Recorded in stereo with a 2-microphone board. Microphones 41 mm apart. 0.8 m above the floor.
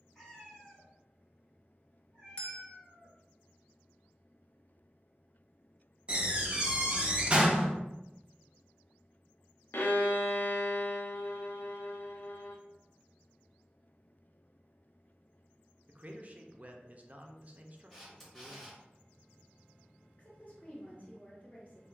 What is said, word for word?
The crater-shaped web is not of the same structure.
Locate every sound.
0.1 s a cat meowing: 10° left (ahead or behind), 1.0 m; by 3.1 s 25° right (ahead or behind), 2.5 m
2.4 s a bell: 30° left (ahead or behind), 0.6 m
6.1 s a door slam: 25° right (ahead or behind), 0.6 m
9.7 s a violin: 70° left (ahead or behind), 0.5 m
15.9 s a man speaking: 40° right (ahead or behind), 0.5 m
17.9 s a camera shutter: 5° left (ahead or behind), 1.3 m
20.2 s a woman speaking: 40° left (ahead or behind), 1.9 m